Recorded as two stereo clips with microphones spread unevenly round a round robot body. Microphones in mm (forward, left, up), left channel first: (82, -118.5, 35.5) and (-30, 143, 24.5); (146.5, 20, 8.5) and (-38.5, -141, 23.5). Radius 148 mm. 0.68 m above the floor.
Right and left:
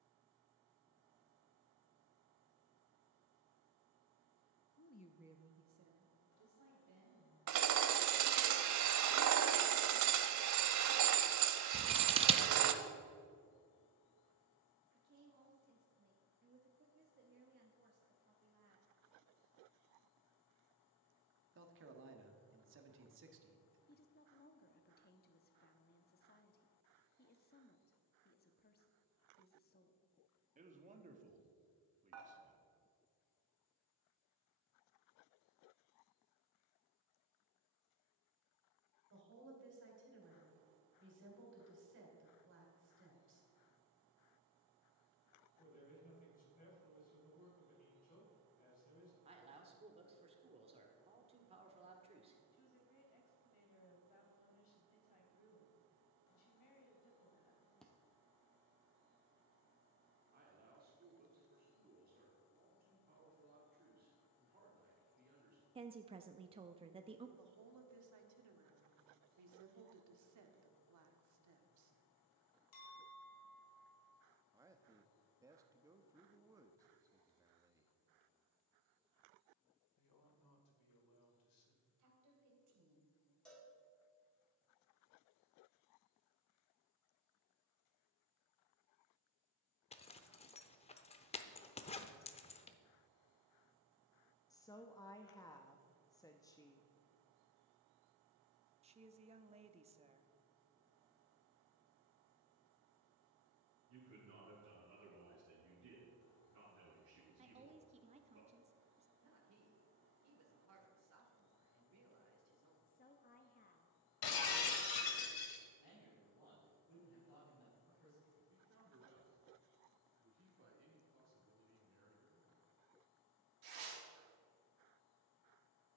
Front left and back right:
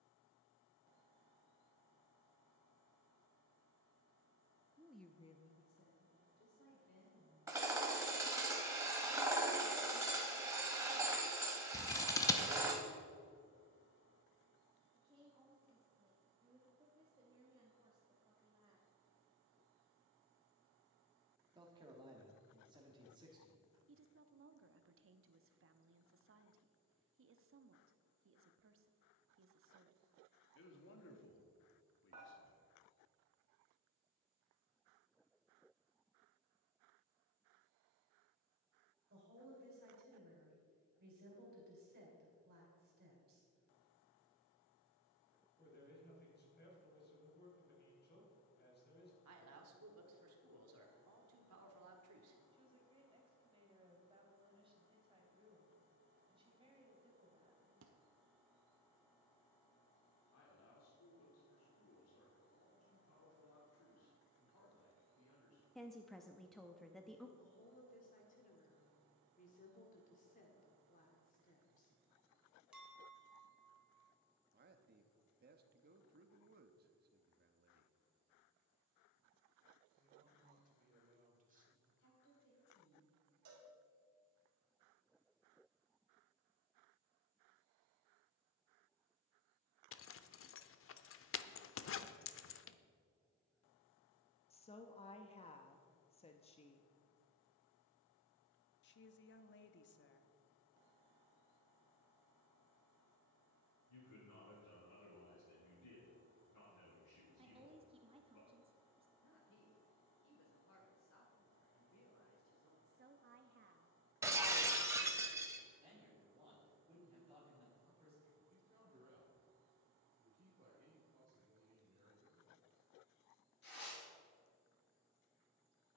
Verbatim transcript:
Oh, you really said just like Ben. Came home instantly, and with a quickness that nearly unhorsed the fluffy lad. South Carolina in seventeen sixty. He does not longer appertain to his family and society. He is somewhat. He is a person. He is a soul. It is wonderful, please. The whole of this itinerary resembled a descent of flat steps. For there is nothing superfluous in the work of an angel, as there is... I allow schoolbooks for schools are all too powerful abstruse. She was a great exterminator of Babylonish and Hittite ruin, and she married a diplomat. I allow schoolbooks for schools are all too powerful abstruse and card-like beyond understood. Pansy presently told her that the... The whole of this itinerary resembled a descent of flat steps. I think best to go through the woods, said the valet. We ought not to be allowed to see. Chapter fifteen. So I have, said she. She is a young lady, sir. You could not have done otherwise than you did, not knowing she was I you. I always keep my conscience. Not he. He was a part of the sophomore and realized his own. So I have. Henry, for one, wouldn't have thought him a, a person. He found her out. Would he by any possibility marry her?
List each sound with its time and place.
4.8 s a woman speaking: 60° right, 0.7 m; by 7.4 s 95° left, 3 m
7.5 s hammering: 145° left, 0.7 m
11.7 s scissors: 90° left, 0.6 m
14.9 s a woman speaking: 150° left, 1.1 m
21.6 s a man speaking: 145° left, 1.4 m
23.9 s a woman speaking: 120° right, 0.9 m
30.6 s a man speaking: 55° left, 1.4 m
32.1 s dishes clattering: 150° left, 1.6 m
39.1 s a woman speaking: 160° left, 3 m
45.6 s a man speaking: 5° right, 4.5 m
49.2 s a man speaking: 175° right, 1.5 m
52.5 s a woman speaking: 70° right, 4 m
57.8 s a thud: 155° right, 1.0 m
60.3 s a man speaking: 60° left, 2 m
65.8 s a woman speaking: 120° left, 0.6 m
67.4 s a woman speaking: 100° left, 1.6 m
72.7 s a clink: 50° right, 3 m
74.5 s a man speaking: 175° right, 0.8 m
80.0 s a man speaking: 80° right, 2.5 m
82.0 s a woman speaking: 90° left, 3.5 m
83.5 s a cowbell: 155° right, 2 m
89.9 s a zipper: straight ahead, 0.7 m
94.5 s a woman speaking: 5° left, 0.7 m
98.8 s a woman speaking: 55° left, 0.8 m
103.9 s a man speaking: 75° left, 4.5 m
107.4 s a woman speaking: 160° left, 0.9 m
109.2 s a woman speaking: 85° left, 2.5 m
112.8 s a woman speaking: 115° right, 0.7 m
114.2 s breaking glass: 60° right, 1.6 m
115.8 s a man speaking: 55° right, 4.5 m
118.4 s a man speaking: 155° left, 1.5 m
123.6 s tearing paper: 100° left, 3.5 m